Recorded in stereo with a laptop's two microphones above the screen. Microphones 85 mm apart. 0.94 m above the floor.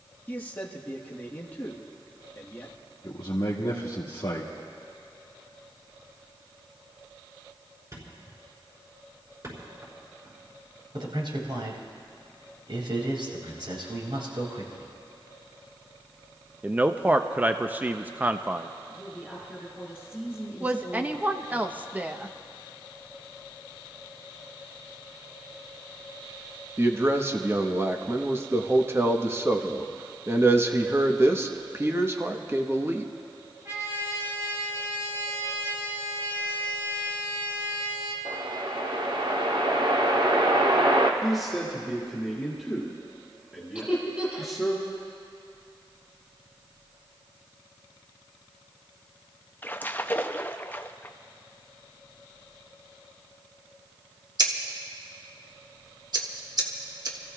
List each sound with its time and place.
0.3 s a man speaking: 20° left (ahead or behind), 1.5 m
3.0 s a man speaking: 40° left (ahead or behind), 1.8 m
7.9 s a thud: 35° right (ahead or behind), 6 m
10.9 s a man speaking: 60° right (ahead or behind), 6 m
16.6 s a man speaking: 20° right (ahead or behind), 0.6 m
18.9 s a woman speaking: 15° right (ahead or behind), 5 m
20.6 s a woman speaking: 15° right (ahead or behind), 0.9 m
26.8 s a man speaking: 25° right (ahead or behind), 1.1 m
33.6 s a trumpet: 35° right (ahead or behind), 1.5 m
38.2 s a whoosh: 60° right (ahead or behind), 0.9 m
41.2 s a man speaking: centre (ahead or behind), 1.8 m
43.8 s laughter: 15° right (ahead or behind), 5.5 m
49.6 s a splash: 20° left (ahead or behind), 0.6 m
54.4 s scissors: 50° right (ahead or behind), 1.1 m